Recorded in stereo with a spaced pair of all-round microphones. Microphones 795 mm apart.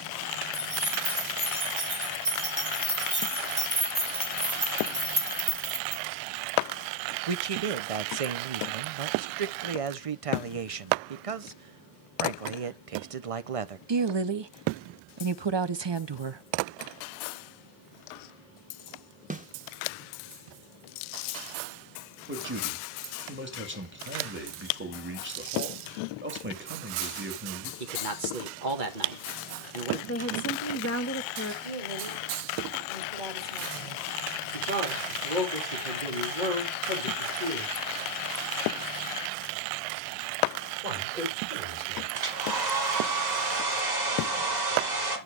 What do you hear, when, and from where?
0.5 s keys jangling: 40° right (ahead or behind), 6.5 m; by 6.0 s 50° right (ahead or behind), 2.5 m
7.3 s a man speaking: 45° right (ahead or behind), 0.7 m
13.9 s a woman speaking: 35° right (ahead or behind), 0.6 m
19.3 s a snare drum: 10° right (ahead or behind), 0.8 m
22.3 s a man speaking: 15° right (ahead or behind), 1.9 m
27.8 s a man speaking: 75° right (ahead or behind), 1.7 m
30.1 s a woman speaking: 20° left (ahead or behind), 1.0 m
31.6 s a woman speaking: 50° right (ahead or behind), 3 m
34.5 s a man speaking: 75° right (ahead or behind), 3 m
40.8 s a man speaking: 80° right, 5.5 m
42.1 s a hair dryer: 60° right (ahead or behind), 2 m